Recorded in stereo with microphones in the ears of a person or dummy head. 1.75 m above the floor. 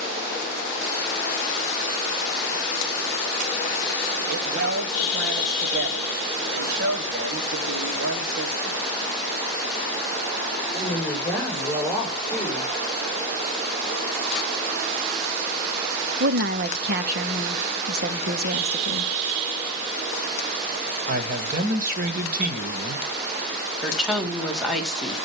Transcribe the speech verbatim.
It welds the planets together and shows them to be one system. And when you're done, you're off, too. Wouldn't I like to capture him, he said enthusiastically. I have demonstrated to you. Her tone was icy.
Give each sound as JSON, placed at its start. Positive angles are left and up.
{"t": 4.3, "sound": "a man speaking", "side_deg": -70, "distance_m": 2.5}
{"t": 10.7, "sound": "a woman speaking", "side_deg": 10, "distance_m": 4.5}
{"t": 16.2, "sound": "a woman speaking", "side_deg": -60, "distance_m": 0.8}
{"t": 21.1, "sound": "a man speaking", "side_deg": -55, "distance_m": 2.0}
{"t": 23.8, "sound": "a woman speaking", "side_deg": 0, "distance_m": 2.5}